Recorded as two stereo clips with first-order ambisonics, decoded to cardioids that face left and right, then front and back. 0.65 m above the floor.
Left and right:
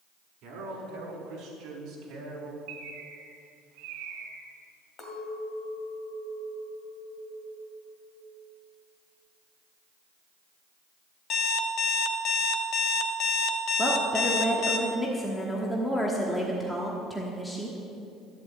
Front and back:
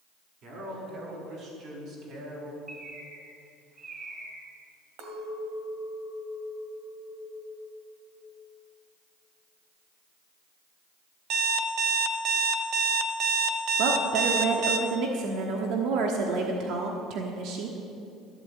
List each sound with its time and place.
0.4 s a man speaking: 135° right, 5 m; by 2.6 s 140° right, 3.5 m
2.7 s a bird: 110° right, 3.5 m
5.0 s a clink: 150° left, 2 m
11.3 s an alarm clock: 135° left, 0.8 m
13.8 s a woman speaking: 175° left, 1.2 m